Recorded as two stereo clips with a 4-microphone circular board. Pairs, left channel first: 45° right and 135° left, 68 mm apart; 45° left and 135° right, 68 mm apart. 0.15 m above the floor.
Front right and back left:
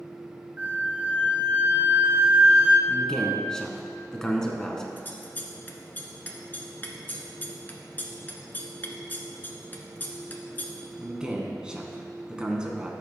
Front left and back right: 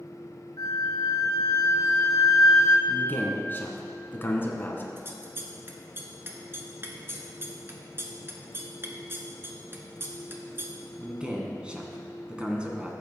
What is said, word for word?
Again, shuffle the guns about it. Again, shuffle the guns about it.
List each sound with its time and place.
0.6 s a flute: 70° left, 1.0 m
2.9 s a man speaking: 25° left, 1.2 m
5.0 s scissors: 100° right, 1.0 m
11.0 s a man speaking: 175° right, 1.1 m